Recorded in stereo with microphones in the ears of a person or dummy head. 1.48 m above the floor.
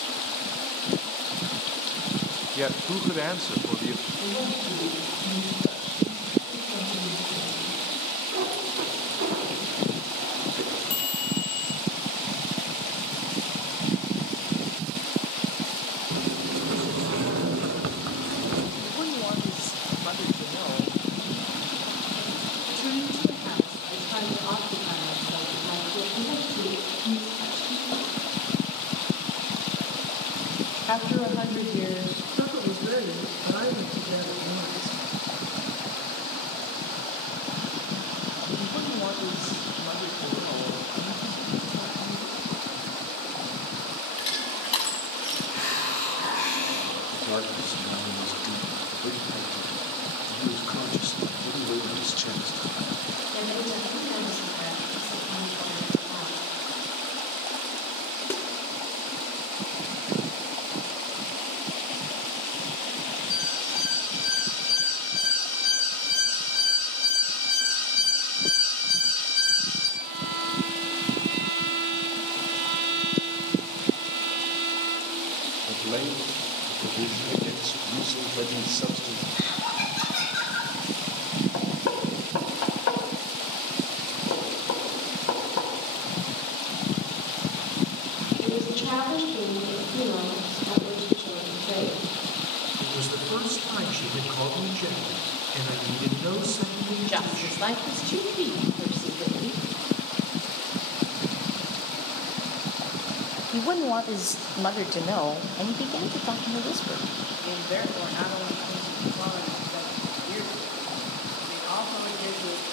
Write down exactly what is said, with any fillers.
Yeah, who could answer for the... What you want is mother to know. During two hours, I tried to occupy myself and I feel eventually peace touching. After a hundred years, Purple was early, but I went to bed at once. What you want is mother to know. Darkness surrounding his deep, big head. He was conscious of the little weight on his chest. And there was a tremendous effect on his body. The blame, the vision against losing living substance. It was a challenge being a funeral at which the children prayed. It was the first time she had called me Jack, and I needed no second invitation. Just as life was too deep for secretly. He wouldn't want his mother to know, and he began to talk in a whisper. And therefore, not only things he wanted, but years, they also did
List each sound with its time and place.
2.5 s a man speaking: centre (ahead or behind), 0.6 m
4.2 s a woman speaking: 35° left (ahead or behind), 5.5 m
8.3 s a cat meowing: 60° right (ahead or behind), 2 m
10.9 s a chime: 40° left (ahead or behind), 5.5 m
16.1 s a sliding door: 65° right (ahead or behind), 0.9 m
18.8 s a woman speaking: 50° left (ahead or behind), 0.8 m
22.7 s a woman speaking: 65° left (ahead or behind), 4 m
26.1 s a woman speaking: 50° left (ahead or behind), 8 m
27.9 s a snare drum: 30° left (ahead or behind), 4.5 m
30.9 s a woman speaking: 15° left (ahead or behind), 2.5 m
32.4 s a woman speaking: 75° right (ahead or behind), 2 m
38.6 s a woman speaking: 85° left, 1.9 m
44.2 s crushing: 40° left (ahead or behind), 6 m
45.5 s a hiss: 65° left (ahead or behind), 5.5 m
47.1 s a man speaking: 85° left, 1.7 m
53.3 s a woman speaking: 75° left (ahead or behind), 6 m
58.3 s a snare drum: 15° left (ahead or behind), 1.1 m
63.3 s an alarm: 40° left (ahead or behind), 4.5 m
70.0 s a violin: 65° right (ahead or behind), 2.0 m
75.7 s a man speaking: 30° right (ahead or behind), 2.5 m
79.3 s laughter: 70° left (ahead or behind), 7 m
81.5 s knocking: 85° left, 4.5 m
88.4 s a woman speaking: 40° left (ahead or behind), 8 m
92.8 s a man speaking: 75° right (ahead or behind), 4 m
97.1 s a woman speaking: 5° left (ahead or behind), 3 m
103.5 s a woman speaking: 15° left (ahead or behind), 1.0 m
107.4 s a man speaking: 60° left (ahead or behind), 3 m